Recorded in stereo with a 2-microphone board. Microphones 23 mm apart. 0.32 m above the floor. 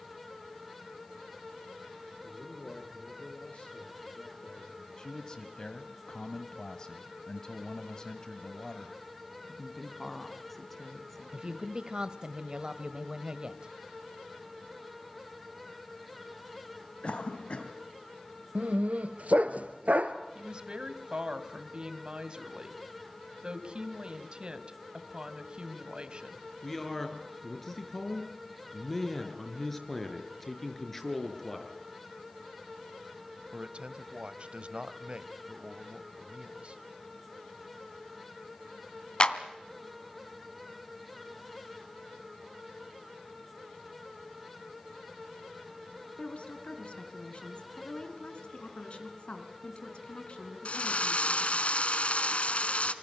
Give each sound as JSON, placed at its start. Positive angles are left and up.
{"t": 2.2, "sound": "a man speaking", "side_deg": 50, "distance_m": 6.0}
{"t": 5.0, "sound": "a man speaking", "side_deg": 30, "distance_m": 1.7}
{"t": 9.5, "sound": "a woman speaking", "side_deg": 5, "distance_m": 2.5}
{"t": 11.3, "sound": "a woman speaking", "side_deg": -35, "distance_m": 1.1}
{"t": 17.0, "sound": "a cough", "side_deg": 55, "distance_m": 2.5}
{"t": 18.6, "sound": "a dog barking", "side_deg": -70, "distance_m": 1.5}
{"t": 20.4, "sound": "a woman speaking", "side_deg": -40, "distance_m": 2.5}
{"t": 26.6, "sound": "a man speaking", "side_deg": 10, "distance_m": 4.0}
{"t": 33.5, "sound": "a man speaking", "side_deg": -50, "distance_m": 1.5}
{"t": 39.2, "sound": "a clap", "side_deg": 40, "distance_m": 1.7}
{"t": 46.2, "sound": "a woman speaking", "side_deg": 45, "distance_m": 3.5}
{"t": 50.6, "sound": "a drill", "side_deg": 60, "distance_m": 1.3}